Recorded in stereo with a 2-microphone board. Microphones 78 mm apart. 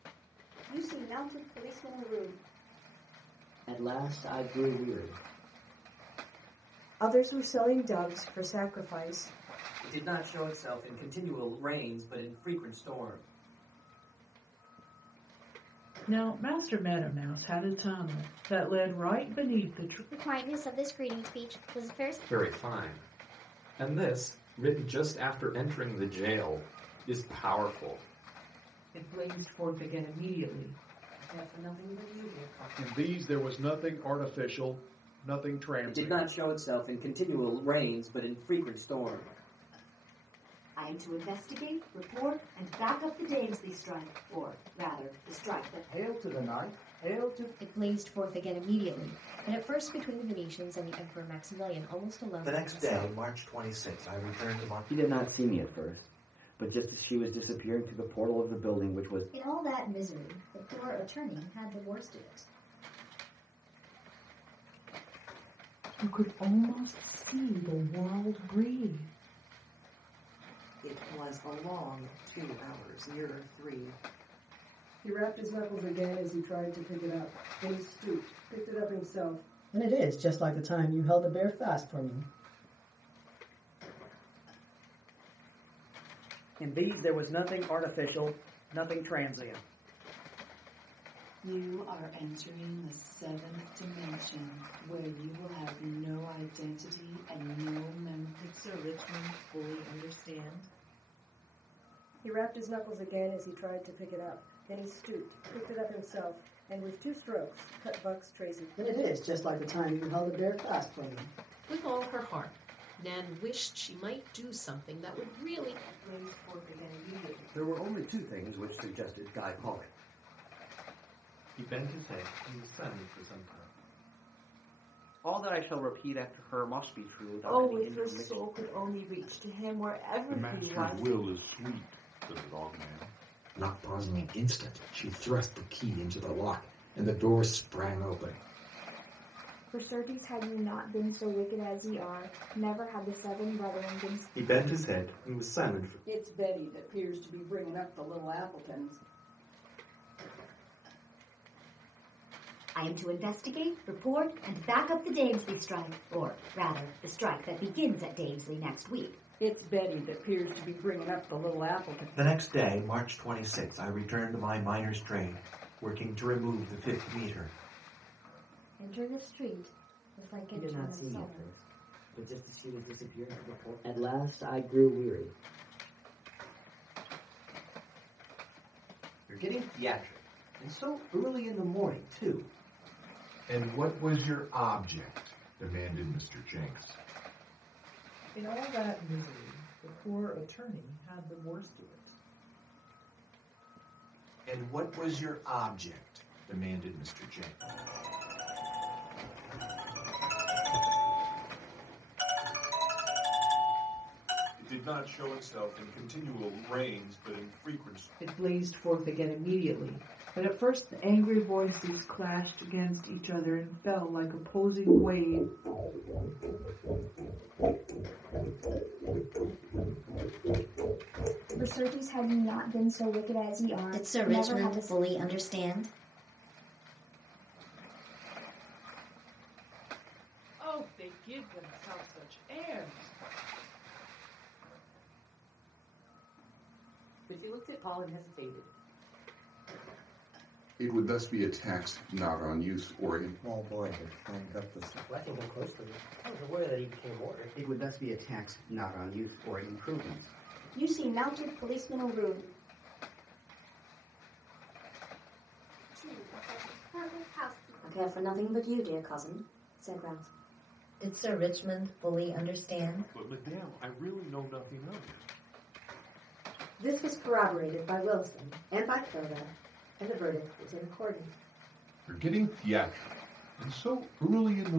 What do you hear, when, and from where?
0.7 s a woman speaking: 55° right (ahead or behind), 1.3 m
3.7 s a man speaking: 60° right (ahead or behind), 0.8 m
7.0 s a woman speaking: 40° left (ahead or behind), 0.7 m
9.8 s a man speaking: 35° right (ahead or behind), 2.5 m
16.1 s a woman speaking: 20° left (ahead or behind), 0.6 m
20.1 s a woman speaking: 5° left (ahead or behind), 0.8 m
22.3 s a man speaking: centre (ahead or behind), 0.9 m
28.9 s a woman speaking: 25° right (ahead or behind), 1.0 m
31.2 s a woman speaking: 60° right (ahead or behind), 1.5 m
32.8 s a man speaking: 15° right (ahead or behind), 0.6 m
35.9 s a man speaking: 45° left (ahead or behind), 0.7 m
40.8 s a woman speaking: 45° right (ahead or behind), 1.7 m
45.9 s a man speaking: 45° left (ahead or behind), 1.0 m
47.6 s a woman speaking: 5° right (ahead or behind), 0.8 m
52.4 s a man speaking: 45° right (ahead or behind), 1.7 m
54.9 s a man speaking: 20° left (ahead or behind), 0.7 m
59.3 s a woman speaking: 15° left (ahead or behind), 1.0 m
66.0 s a woman speaking: 15° left (ahead or behind), 0.8 m
70.8 s a woman speaking: 50° left (ahead or behind), 0.8 m
75.0 s a woman speaking: 40° right (ahead or behind), 1.0 m
79.7 s a man speaking: 10° right (ahead or behind), 0.8 m
86.6 s a man speaking: 30° left (ahead or behind), 0.5 m
91.4 s a woman speaking: 55° right (ahead or behind), 1.3 m
98.4 s a woman speaking: 10° left (ahead or behind), 1.7 m
102.2 s a woman speaking: 40° right (ahead or behind), 0.7 m
108.8 s a man speaking: 60° right (ahead or behind), 1.1 m
111.7 s a woman speaking: centre (ahead or behind), 0.5 m
115.8 s a woman speaking: 40° right (ahead or behind), 1.7 m
117.5 s a man speaking: 30° right (ahead or behind), 0.6 m
121.6 s a man speaking: 15° right (ahead or behind), 0.9 m
125.2 s a man speaking: 15° left (ahead or behind), 0.6 m
127.5 s a woman speaking: 40° right (ahead or behind), 0.9 m
130.3 s a man speaking: 25° right (ahead or behind), 0.5 m
133.6 s a man speaking: 10° left (ahead or behind), 2.0 m
139.7 s a woman speaking: 30° left (ahead or behind), 0.5 m
144.3 s a man speaking: 35° left (ahead or behind), 0.9 m
146.1 s a woman speaking: 60° right (ahead or behind), 1.2 m
152.8 s a woman speaking: 25° right (ahead or behind), 0.8 m
159.4 s a woman speaking: 20° left (ahead or behind), 0.6 m
162.2 s a man speaking: 25° right (ahead or behind), 1.2 m
168.8 s a woman speaking: 15° right (ahead or behind), 1.0 m
170.5 s a man speaking: 30° right (ahead or behind), 2.5 m
173.8 s a man speaking: 25° right (ahead or behind), 1.8 m
179.3 s a man speaking: 60° right (ahead or behind), 1.7 m
183.5 s a man speaking: 20° right (ahead or behind), 1.9 m
188.3 s a woman speaking: 35° left (ahead or behind), 0.7 m
194.5 s a man speaking: centre (ahead or behind), 1.4 m
197.6 s a ringtone: 40° right (ahead or behind), 1.5 m
204.6 s a man speaking: centre (ahead or behind), 2 m
208.2 s a woman speaking: 10° right (ahead or behind), 0.8 m
210.9 s a woman speaking: 25° left (ahead or behind), 0.8 m
214.9 s scissors: 55° left (ahead or behind), 0.6 m
221.6 s a woman speaking: 30° left (ahead or behind), 1.3 m
223.9 s a woman speaking: centre (ahead or behind), 0.7 m
230.6 s a woman speaking: 10° right (ahead or behind), 1.1 m
237.3 s a man speaking: 40° left (ahead or behind), 0.8 m
240.8 s a man speaking: 55° right (ahead or behind), 0.8 m
243.4 s a man speaking: 50° right (ahead or behind), 1.1 m
245.1 s a man speaking: 45° right (ahead or behind), 2 m
247.6 s a man speaking: 25° right (ahead or behind), 1.7 m
250.8 s a woman speaking: 60° right (ahead or behind), 1.3 m
255.9 s a woman speaking: centre (ahead or behind), 2.5 m
257.8 s a woman speaking: 45° right (ahead or behind), 1.4 m
261.0 s a woman speaking: 15° right (ahead or behind), 1.9 m
263.1 s a man speaking: 20° left (ahead or behind), 0.7 m
266.8 s a woman speaking: 70° right (ahead or behind), 1.1 m
272.1 s a man speaking: 5° right (ahead or behind), 0.7 m